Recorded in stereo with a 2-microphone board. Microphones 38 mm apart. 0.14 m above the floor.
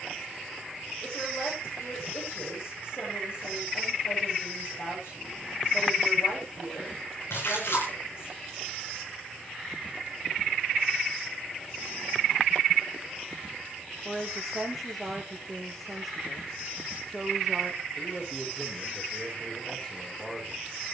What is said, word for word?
If your left ear itches, someone is saying unpleasant things about you, but if your right ear, pleasant things. For as the senses are to things sensible, so are... He was the opinion that the earth was an excellent bargain.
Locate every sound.
1.0 s a woman speaking: 80° left, 9.5 m
7.3 s a splash: 85° left, 4.5 m
14.1 s a woman speaking: 5° left (ahead or behind), 6 m
17.9 s a man speaking: 25° left (ahead or behind), 6 m